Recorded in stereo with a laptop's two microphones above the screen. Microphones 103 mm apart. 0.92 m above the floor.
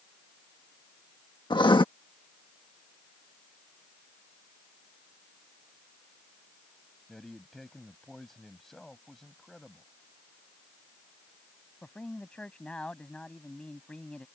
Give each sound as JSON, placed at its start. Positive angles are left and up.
{"t": 1.5, "sound": "writing", "side_deg": 50}
{"t": 7.1, "sound": "a man speaking", "side_deg": 0}
{"t": 11.8, "sound": "a man speaking", "side_deg": 10}